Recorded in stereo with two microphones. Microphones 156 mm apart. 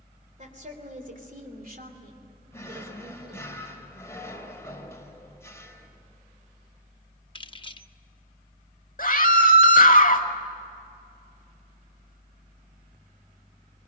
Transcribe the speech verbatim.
That certainly is exceedingly shocking, if it is a movie.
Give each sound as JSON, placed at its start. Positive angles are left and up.
{"t": 0.4, "sound": "a woman speaking", "side_deg": -50, "distance_m": 3.5}
{"t": 2.5, "sound": "a drawer", "side_deg": 15, "distance_m": 2.5}
{"t": 7.3, "sound": "keys jangling", "side_deg": 30, "distance_m": 0.8}
{"t": 9.0, "sound": "a scream", "side_deg": 60, "distance_m": 1.9}